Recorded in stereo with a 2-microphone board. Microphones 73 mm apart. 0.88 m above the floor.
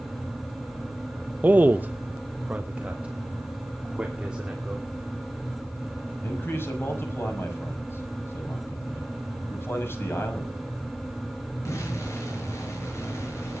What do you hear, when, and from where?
1.4 s a man speaking: 20° right (ahead or behind), 1.0 m; by 4.9 s 10° right (ahead or behind), 3.5 m
6.2 s a man speaking: 35° left (ahead or behind), 6 m
11.7 s an explosion: 40° left (ahead or behind), 9 m